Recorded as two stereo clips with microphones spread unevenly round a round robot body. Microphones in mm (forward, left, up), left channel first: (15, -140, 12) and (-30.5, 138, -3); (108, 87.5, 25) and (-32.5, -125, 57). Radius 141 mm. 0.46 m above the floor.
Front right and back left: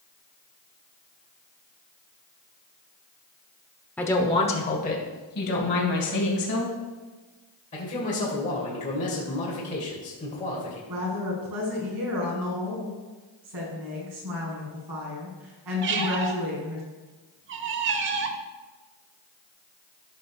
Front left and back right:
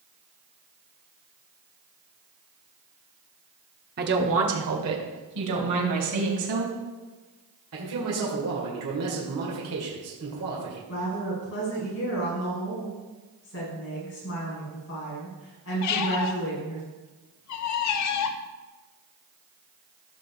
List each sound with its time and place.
4.0 s a woman speaking: 165° right, 1.3 m; by 6.7 s 130° right, 4 m
7.7 s a man speaking: 145° right, 2.5 m
10.9 s a woman speaking: 95° left, 5 m
15.8 s a squeak: 50° left, 0.7 m